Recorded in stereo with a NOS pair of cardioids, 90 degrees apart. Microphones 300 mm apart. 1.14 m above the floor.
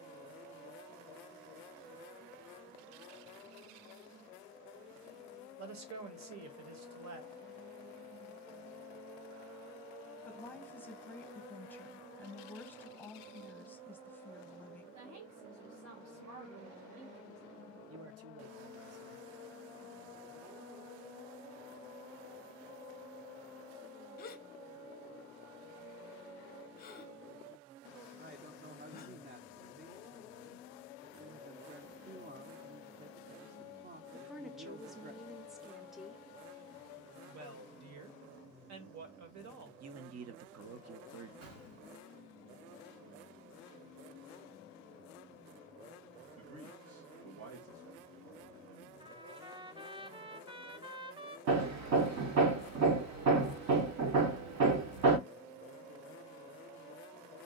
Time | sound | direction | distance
5.6 | a man speaking | 65° right | 1.1 m
10.2 | a woman speaking | 5° left | 0.9 m
14.9 | a woman speaking | 60° right | 1.2 m
17.9 | a man speaking | 55° right | 0.9 m
24.2 | a gasp | 30° left | 0.6 m
28.2 | a man speaking | 40° right | 0.7 m
34.1 | a woman speaking | straight ahead | 0.5 m
37.2 | a woman speaking | 70° right | 1.1 m
39.8 | a man speaking | 60° right | 0.7 m
41.4 | an explosion | 50° right | 1.0 m
46.4 | a man speaking | 70° right | 1.4 m
49.0 | a trumpet | 15° right | 0.5 m
51.5 | hammering | 65° right | 0.9 m